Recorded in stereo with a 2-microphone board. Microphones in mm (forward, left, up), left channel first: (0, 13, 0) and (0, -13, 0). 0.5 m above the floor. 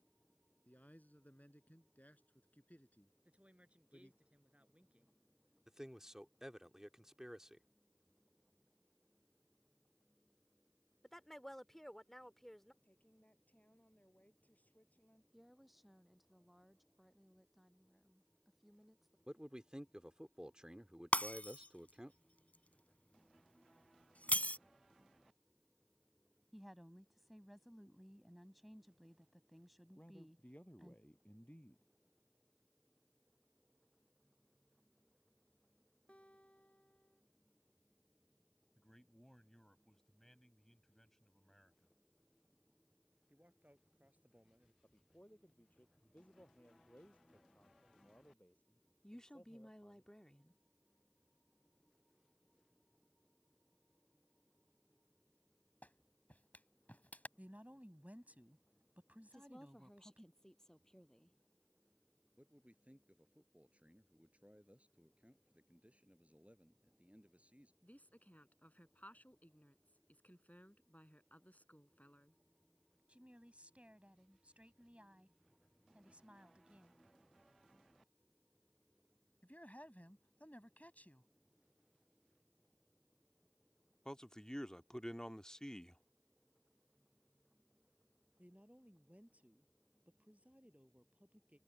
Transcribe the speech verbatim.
The eyes of the mendicant dashed with cupidity. The toy merchant gazed he... at him without winking. The thing was so evidently a conspiracy. But that may well appear what now appears not. Taking that town on their way to Switzerland. Pierre was shown into the large, brightly lit dining room. A few minutes later. What would we think of a football trainer who would try thus to account? He had only to say resolutely and unchangeably that the thing shouldn't Rather be. The other way, indeed. The Great War in Europe was demanding the intervention of America. He walked out across the boma, but before they could reach it, invisible hands raised the top of the marble basin. You shall be my librarian. They not only went to, but presided over. It is well for her she conceits so purely. What would we think of a football trainer who would try thus to account for the condition of his eleven at the end of a season? This account of her partial ignorance is confirmed by her other schoolfellow. She merely stared at him straight in the eye, and he smiled again. If you're ahead of him, they'll never catch you. Because of the years I put in on the sea. They not only went to, but presided over a public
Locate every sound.
0.7 s a man speaking: 80° left; by 4.2 s 65° left (ahead or behind)
3.2 s a woman speaking: 50° right (ahead or behind)
5.7 s a man speaking: 20° right (ahead or behind)
11.0 s a woman speaking: 15° left (ahead or behind)
12.8 s a woman speaking: 80° left
15.3 s a woman speaking: 5° right (ahead or behind)
19.3 s a man speaking: 30° right (ahead or behind)
21.1 s breaking glass: 65° left (ahead or behind)
26.5 s a woman speaking: 5° right (ahead or behind)
30.0 s a man speaking: 65° left (ahead or behind)
36.1 s a guitar: 50° left (ahead or behind)
38.8 s a man speaking: 15° left (ahead or behind)
43.3 s a man speaking: 80° right
44.8 s a man speaking: 85° left
49.0 s a woman speaking: 25° left (ahead or behind)
55.8 s a clap: 75° left (ahead or behind)
57.4 s a woman speaking: 75° right (ahead or behind)
59.3 s a woman speaking: 20° left (ahead or behind)
62.4 s a man speaking: 55° right (ahead or behind)
67.8 s a woman speaking: 75° left (ahead or behind)
73.1 s a woman speaking: 50° right (ahead or behind)
79.4 s a man speaking: 75° left (ahead or behind)
84.0 s a man speaking: 25° left (ahead or behind)
88.4 s a woman speaking: 60° right (ahead or behind)